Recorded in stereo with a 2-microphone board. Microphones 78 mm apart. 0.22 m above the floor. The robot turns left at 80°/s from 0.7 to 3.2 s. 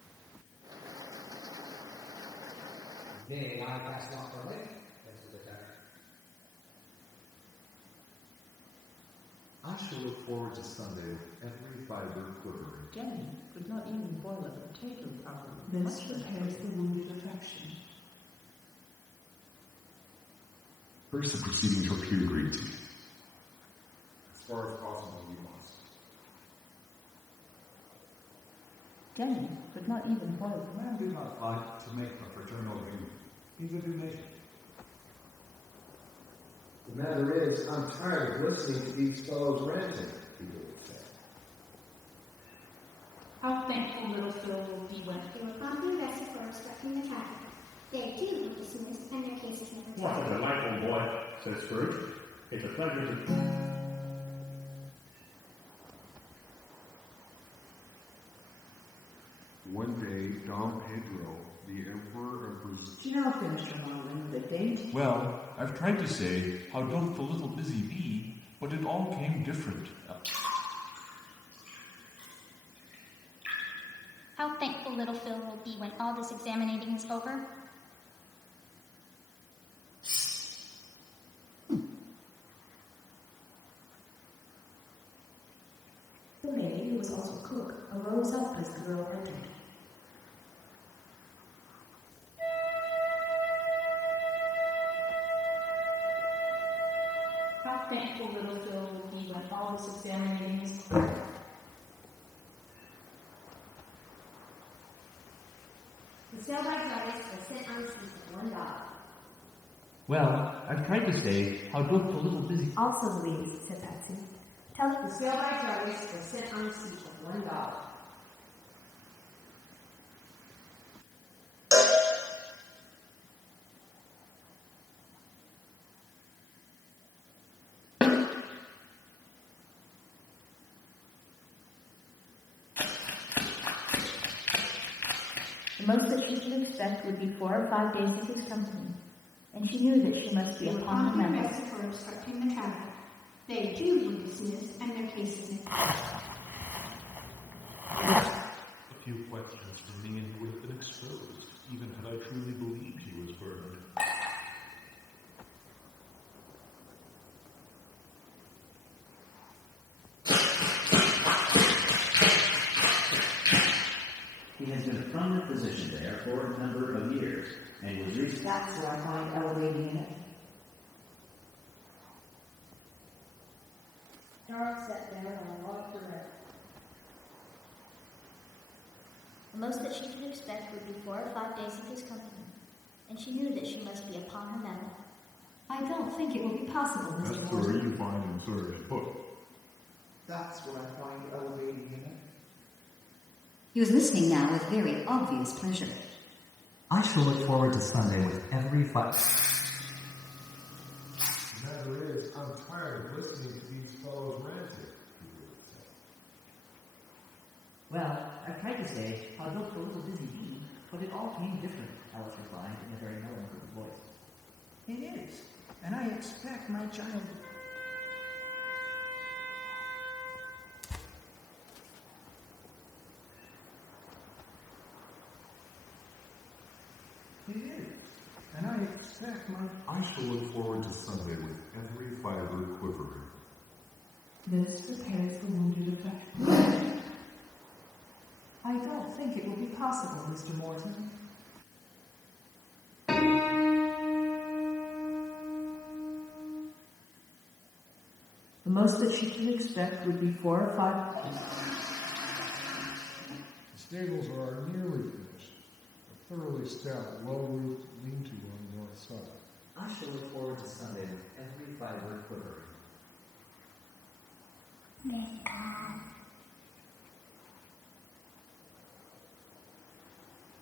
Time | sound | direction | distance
3.1 | a man speaking | 70° right (ahead or behind) | 4.5 m
9.6 | a man speaking | 60° right (ahead or behind) | 2.5 m
12.9 | a woman speaking | 15° left (ahead or behind) | 1.8 m
15.7 | a woman speaking | 50° right (ahead or behind) | 2.5 m
21.1 | a man speaking | 15° right (ahead or behind) | 1.4 m
24.3 | a man speaking | 35° right (ahead or behind) | 3.5 m
29.1 | a woman speaking | 25° left (ahead or behind) | 1.0 m
30.7 | a man speaking | 45° right (ahead or behind) | 2 m
36.9 | a man speaking | 30° right (ahead or behind) | 4 m
43.4 | a woman speaking | 60° right (ahead or behind) | 2.5 m
45.3 | a woman speaking | 65° right (ahead or behind) | 3 m
50.0 | a man speaking | 70° right (ahead or behind) | 4.5 m
53.3 | a guitar | 55° right (ahead or behind) | 1.0 m
59.6 | a man speaking | 20° left (ahead or behind) | 1.1 m
63.0 | a woman speaking | 45° right (ahead or behind) | 3 m
64.9 | a man speaking | 5° right (ahead or behind) | 1.0 m
70.2 | a splash | 20° right (ahead or behind) | 4 m
74.4 | a woman speaking | 10° right (ahead or behind) | 1.0 m
80.0 | cutlery clinking | 75° right (ahead or behind) | 4 m
81.7 | a whoosh | 65° right (ahead or behind) | 0.5 m
86.4 | a woman speaking | 35° left (ahead or behind) | 1.9 m
92.4 | a flute | 20° right (ahead or behind) | 1.8 m
97.6 | a woman speaking | 55° right (ahead or behind) | 3.5 m
100.9 | knocking | 40° right (ahead or behind) | 1.4 m
106.3 | a woman speaking | 25° right (ahead or behind) | 2.5 m
110.1 | a man speaking | 15° right (ahead or behind) | 1.0 m
112.8 | a woman speaking | 25° left (ahead or behind) | 1.4 m
115.0 | a woman speaking | 40° right (ahead or behind) | 2.5 m
121.7 | a cowbell | 40° right (ahead or behind) | 1.3 m
128.0 | a snare drum | 15° right (ahead or behind) | 1.2 m
132.8 | crumpling | 25° left (ahead or behind) | 1.1 m
135.8 | a woman speaking | 20° left (ahead or behind) | 1.3 m
140.6 | a woman speaking | 10° left (ahead or behind) | 2 m
145.7 | a zipper | 25° right (ahead or behind) | 0.5 m
148.9 | a man speaking | 20° left (ahead or behind) | 1.4 m
154.0 | a clink | 10° right (ahead or behind) | 3 m
160.2 | crumpling | 70° right (ahead or behind) | 5 m
164.6 | a man speaking | 40° right (ahead or behind) | 3 m
168.4 | a woman speaking | 65° right (ahead or behind) | 4 m
174.4 | a woman speaking | 55° right (ahead or behind) | 4 m
179.5 | a woman speaking | 5° left (ahead or behind) | 1.8 m
185.7 | a woman speaking | 5° left (ahead or behind) | 2.5 m
187.2 | a man speaking | 25° right (ahead or behind) | 1.5 m
190.3 | a woman speaking | 50° right (ahead or behind) | 3 m
193.8 | a woman speaking | centre (ahead or behind) | 1.8 m
196.9 | a man speaking | 45° left (ahead or behind) | 1.4 m
199.1 | a hiss | 75° right (ahead or behind) | 3.5 m
201.5 | a man speaking | 30° left (ahead or behind) | 2.5 m
207.9 | a man speaking | 35° right (ahead or behind) | 1.6 m
214.9 | a man speaking | 5° right (ahead or behind) | 1.0 m
217.4 | a trumpet | 20° right (ahead or behind) | 2.5 m
220.8 | tearing paper | 5° right (ahead or behind) | 0.6 m
227.5 | a man speaking | 30° right (ahead or behind) | 1.1 m
229.9 | a man speaking | 35° left (ahead or behind) | 1.6 m
234.5 | a woman speaking | 25° right (ahead or behind) | 2.5 m
236.3 | a whoosh | 55° right (ahead or behind) | 1.9 m
238.6 | a woman speaking | 40° right (ahead or behind) | 1.8 m
243.1 | a piano | centre (ahead or behind) | 1.4 m
248.7 | a woman speaking | 40° right (ahead or behind) | 1.3 m
251.1 | a toilet flushing | 50° right (ahead or behind) | 2.0 m
253.7 | a man speaking | 5° right (ahead or behind) | 1.2 m
259.8 | a man speaking | 40° right (ahead or behind) | 3.5 m
265.0 | a child speaking | 30° left (ahead or behind) | 0.9 m